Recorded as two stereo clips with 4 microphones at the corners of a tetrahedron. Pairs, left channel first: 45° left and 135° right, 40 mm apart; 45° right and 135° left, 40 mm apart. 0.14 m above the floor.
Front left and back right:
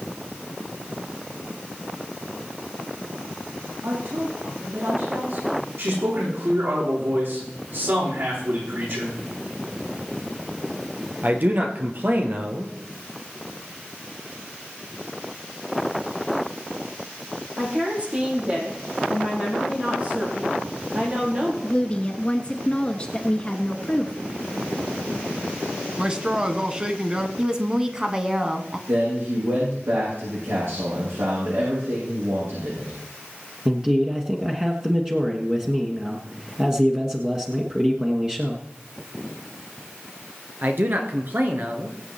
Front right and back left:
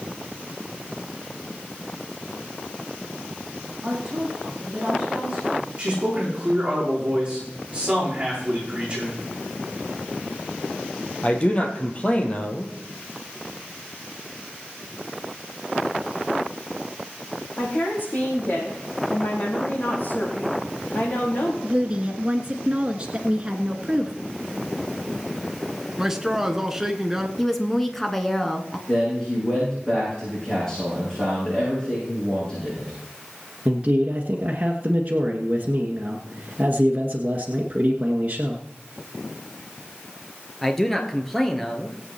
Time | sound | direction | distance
3.8 | a woman speaking | 155° right | 9 m
5.8 | a man speaking | 160° right | 8 m
11.2 | a man speaking | 95° right | 2.5 m
17.6 | a woman speaking | 80° right | 6 m
21.6 | a woman speaking | 85° left | 1.3 m
26.0 | a man speaking | 160° right | 1.4 m
27.4 | a woman speaking | 115° right | 1.3 m
28.9 | a man speaking | 125° right | 8 m
33.6 | a man speaking | 160° left | 1.4 m
40.6 | a man speaking | 125° right | 2 m